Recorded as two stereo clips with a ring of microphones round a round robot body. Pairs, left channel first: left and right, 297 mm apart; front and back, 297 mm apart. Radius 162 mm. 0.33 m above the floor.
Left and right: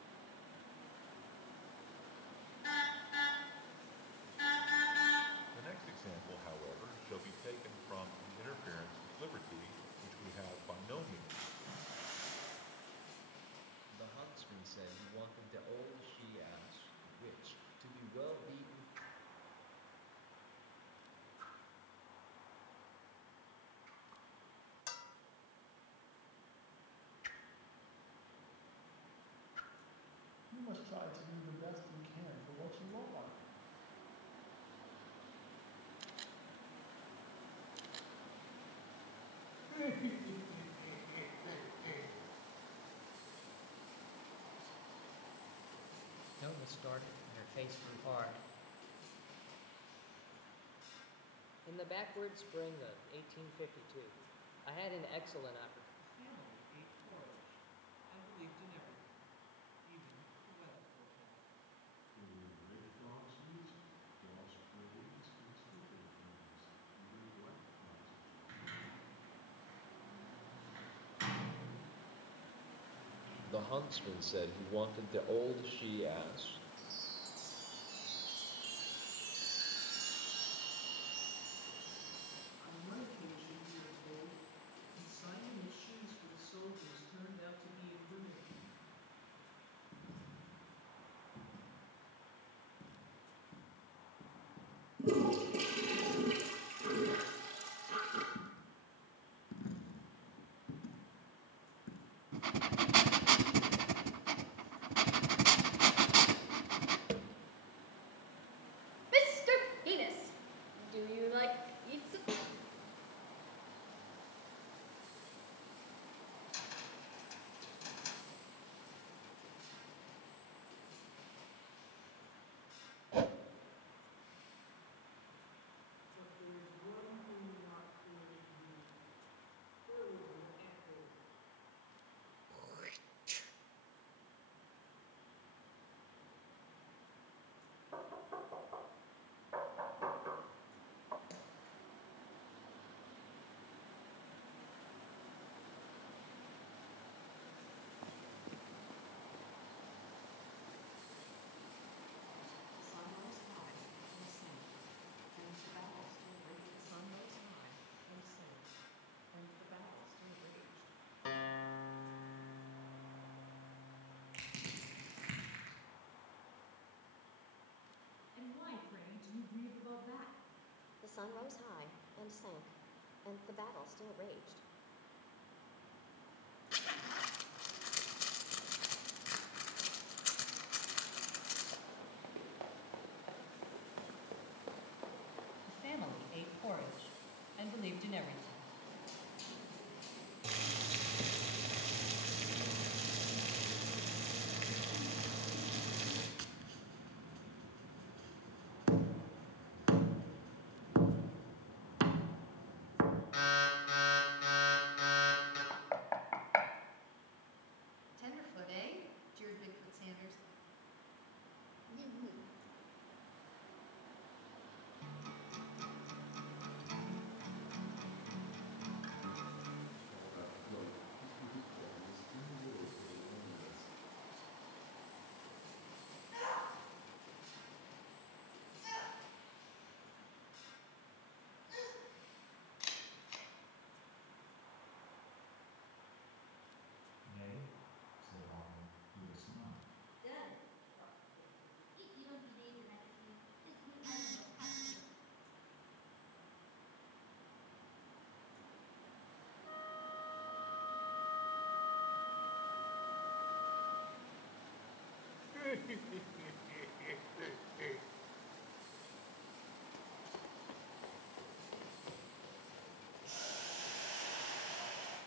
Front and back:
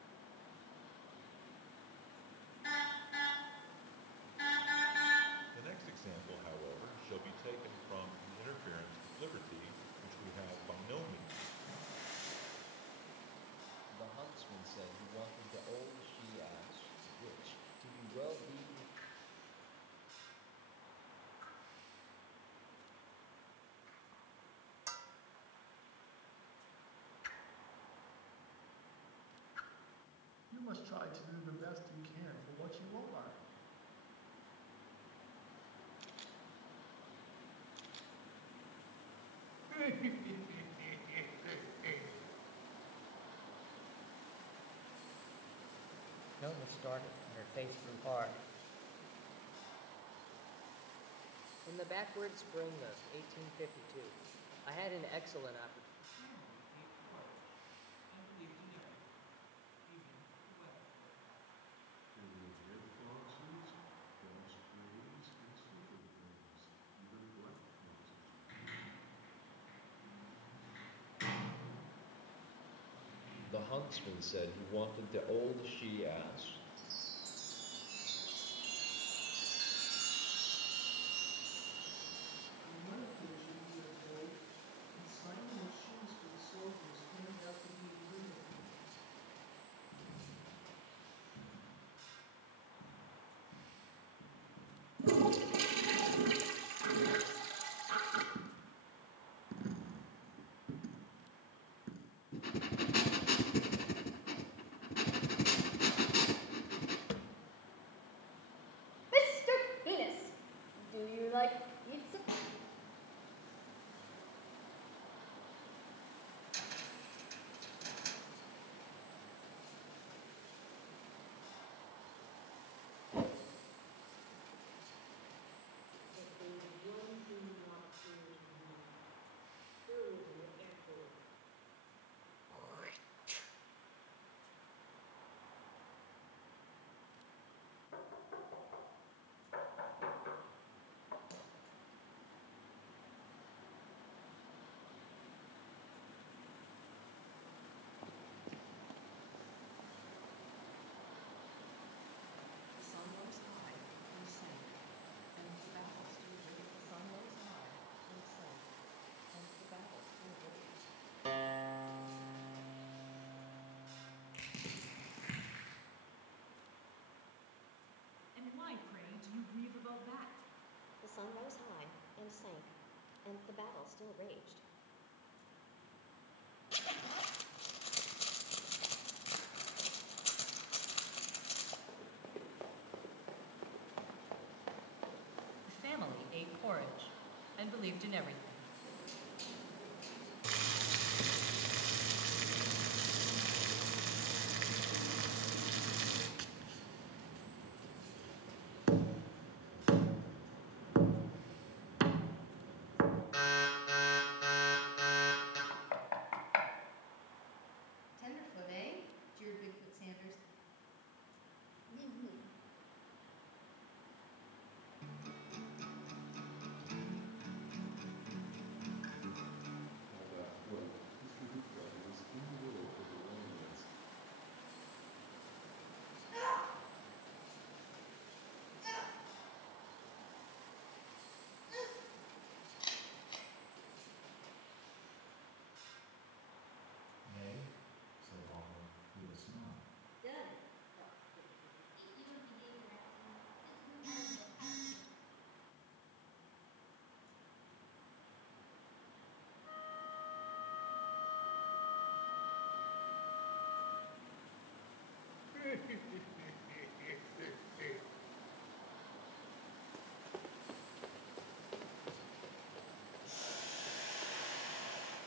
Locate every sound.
2.6 s a car horn: 50° left, 4 m
5.5 s a man speaking: 175° left, 1.5 m
11.3 s a splash: 55° right, 5 m
13.9 s a man speaking: 115° right, 1.3 m
18.9 s a whoosh: 80° right, 3 m
24.9 s a bell: 100° left, 0.7 m
27.2 s a whoosh: 25° left, 1.1 m
30.5 s a man speaking: 155° right, 2.5 m
36.0 s a camera shutter: 110° right, 0.8 m
39.7 s laughter: 165° left, 1.9 m
46.4 s a man speaking: 80° left, 1.5 m
51.7 s a man speaking: 125° left, 0.8 m
56.0 s a man speaking: 35° right, 3.5 m
62.1 s a man speaking: 135° left, 4.5 m
68.5 s a sliding door: 55° right, 3.5 m
73.4 s a man speaking: 35° right, 1.0 m
76.8 s a chime: 140° right, 1.5 m
82.6 s a woman speaking: 50° left, 3 m
88.5 s a dropped coin: 20° left, 3.5 m
95.0 s a toilet flushing: 160° right, 2.0 m
98.3 s a dropped coin: 130° left, 0.9 m
102.3 s breathing: 65° right, 0.6 m
107.1 s a thud: 35° right, 0.6 m
109.1 s a shout: 75° right, 1.1 m
112.3 s a snare drum: straight ahead, 4.5 m
116.5 s a cupboard door: 125° left, 1.1 m
123.1 s a whoosh: 95° right, 0.7 m
126.2 s a woman speaking: 135° left, 7.5 m
132.5 s throat clearing: 100° right, 0.5 m
137.9 s knocking: 20° right, 0.8 m
141.3 s a splash: 35° left, 4.5 m
148.0 s footsteps: 75° right, 0.7 m; by 152.6 s 150° left, 5 m
152.8 s a woman speaking: 130° left, 3 m
156.7 s a woman speaking: 100° right, 1.4 m
161.2 s a guitar: 115° left, 1.0 m
164.3 s crushing: 80° right, 4 m
168.3 s a woman speaking: 145° left, 3.5 m
171.0 s a woman speaking: 30° left, 1.1 m
176.7 s a zipper: 65° left, 1.2 m
181.9 s running footsteps: 85° right, 3.5 m; by 185.6 s 170° left, 3 m
185.7 s a man speaking: 150° left, 1.6 m
188.8 s knocking: 85° left, 7 m
190.4 s boiling: 150° right, 1.5 m
196.4 s tapping: 130° right, 0.8 m
203.3 s an alarm: 80° left, 8 m
205.7 s knocking: 10° left, 1.1 m
208.2 s a woman speaking: 60° right, 2 m
211.9 s laughter: 55° right, 1.4 m
215.0 s a guitar: 115° right, 1.0 m
220.0 s a man speaking: 115° left, 5.5 m
226.3 s a shout: 85° left, 8.5 m
232.8 s a camera shutter: 70° left, 2.5 m
237.2 s a man speaking: 140° left, 8 m
240.2 s a woman speaking: 125° left, 7.5 m
242.0 s a woman speaking: 10° right, 3 m
244.0 s a phone buzzing: 115° right, 1.5 m
249.7 s a flute: 15° left, 1.0 m
255.5 s laughter: straight ahead, 1.0 m
259.9 s running footsteps: 100° left, 1.3 m; by 264.2 s 85° left, 4 m
263.2 s boiling: 55° right, 5 m